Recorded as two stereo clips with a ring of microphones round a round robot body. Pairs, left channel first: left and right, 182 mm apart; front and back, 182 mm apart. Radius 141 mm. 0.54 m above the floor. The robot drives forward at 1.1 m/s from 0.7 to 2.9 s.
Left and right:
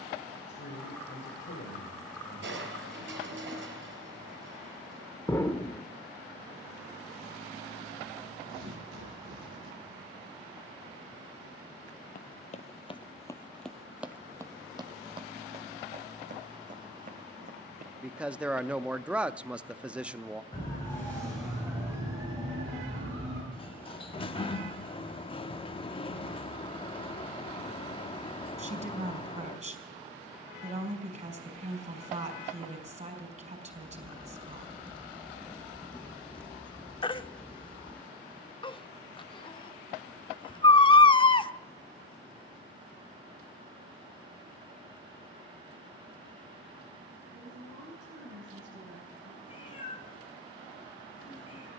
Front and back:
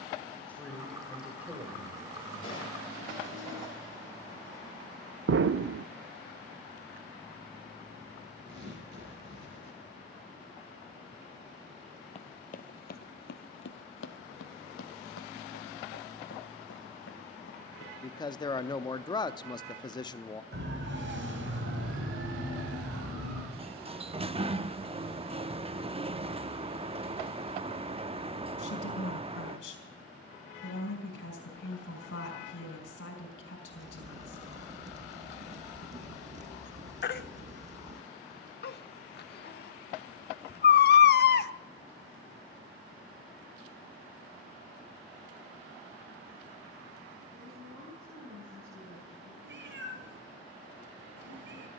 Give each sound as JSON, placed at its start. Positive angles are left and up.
{"t": 0.5, "sound": "a man speaking", "azimuth_deg": 80, "distance_m": 2.5}
{"t": 2.4, "sound": "crushing", "azimuth_deg": -70, "distance_m": 4.5}
{"t": 5.3, "sound": "an explosion", "azimuth_deg": 170, "distance_m": 0.5}
{"t": 8.4, "sound": "tearing paper", "azimuth_deg": -125, "distance_m": 6.5}
{"t": 12.2, "sound": "running footsteps", "azimuth_deg": 55, "distance_m": 1.3}
{"t": 18.0, "sound": "a man speaking", "azimuth_deg": -15, "distance_m": 0.6}
{"t": 20.5, "sound": "a siren", "azimuth_deg": 165, "distance_m": 4.0}
{"t": 23.5, "sound": "a sliding door", "azimuth_deg": 135, "distance_m": 0.7}
{"t": 28.6, "sound": "a woman speaking", "azimuth_deg": -40, "distance_m": 4.5}
{"t": 33.7, "sound": "a crack", "azimuth_deg": 170, "distance_m": 0.6}
{"t": 37.0, "sound": "a baby crying", "azimuth_deg": 25, "distance_m": 0.8}
{"t": 47.3, "sound": "a woman speaking", "azimuth_deg": -120, "distance_m": 4.0}
{"t": 49.4, "sound": "a cat meowing", "azimuth_deg": 160, "distance_m": 3.5}